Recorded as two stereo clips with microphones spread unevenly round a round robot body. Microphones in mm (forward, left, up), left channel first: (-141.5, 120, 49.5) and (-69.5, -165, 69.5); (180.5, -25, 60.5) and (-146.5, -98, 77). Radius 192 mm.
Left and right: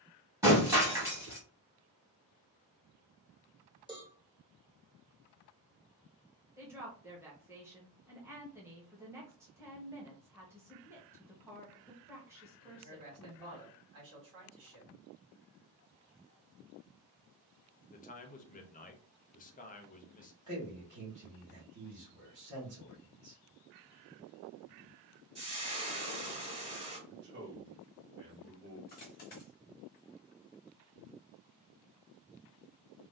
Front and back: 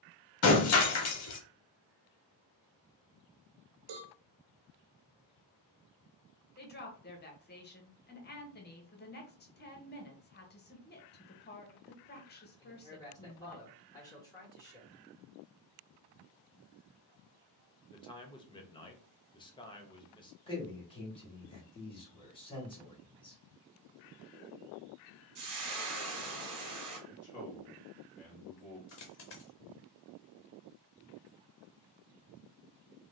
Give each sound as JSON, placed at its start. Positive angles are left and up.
{"t": 0.4, "sound": "breaking glass", "azimuth_deg": -5, "distance_m": 0.7}
{"t": 3.9, "sound": "a cowbell", "azimuth_deg": -150, "distance_m": 1.2}
{"t": 6.6, "sound": "a woman speaking", "azimuth_deg": 5, "distance_m": 0.9}
{"t": 12.6, "sound": "a man speaking", "azimuth_deg": -65, "distance_m": 2.0}
{"t": 17.9, "sound": "a man speaking", "azimuth_deg": 75, "distance_m": 0.6}
{"t": 20.5, "sound": "a man speaking", "azimuth_deg": -60, "distance_m": 2.0}
{"t": 25.4, "sound": "frying", "azimuth_deg": -140, "distance_m": 1.3}
{"t": 27.1, "sound": "a man speaking", "azimuth_deg": -20, "distance_m": 1.9}
{"t": 28.9, "sound": "a dropped coin", "azimuth_deg": 50, "distance_m": 0.5}